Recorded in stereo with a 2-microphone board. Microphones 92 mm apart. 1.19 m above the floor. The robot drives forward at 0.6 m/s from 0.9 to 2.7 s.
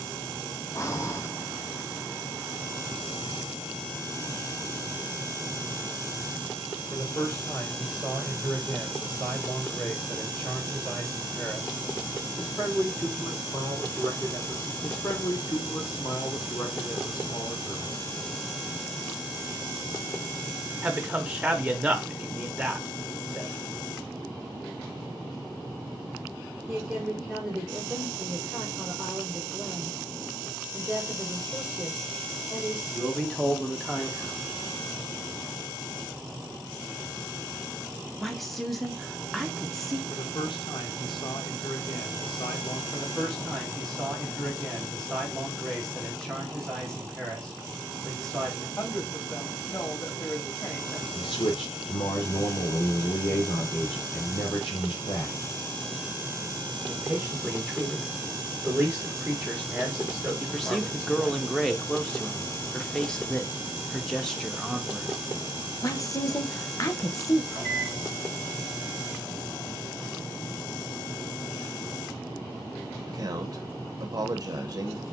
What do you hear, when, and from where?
0.7 s breathing: 35° left (ahead or behind), 0.5 m
6.9 s a man speaking: 50° left (ahead or behind), 3 m
12.4 s a man speaking: 40° left (ahead or behind), 2.5 m
14.8 s a man speaking: 50° left (ahead or behind), 0.9 m
20.8 s a man speaking: 15° right (ahead or behind), 0.7 m
26.7 s a woman speaking: centre (ahead or behind), 2.5 m
32.9 s a man speaking: 10° left (ahead or behind), 1.0 m
38.2 s a woman speaking: centre (ahead or behind), 0.6 m
40.1 s a man speaking: 65° left (ahead or behind), 0.9 m
42.9 s a man speaking: 5° left (ahead or behind), 1.2 m
48.8 s a woman speaking: 50° left (ahead or behind), 0.9 m
51.1 s a man speaking: 80° left, 0.5 m
56.9 s a man speaking: centre (ahead or behind), 2.5 m
60.4 s a man speaking: 5° left (ahead or behind), 0.6 m
65.8 s a woman speaking: 40° left (ahead or behind), 0.5 m
67.5 s a microwave: 25° left (ahead or behind), 1.5 m
73.1 s a man speaking: 45° right (ahead or behind), 0.9 m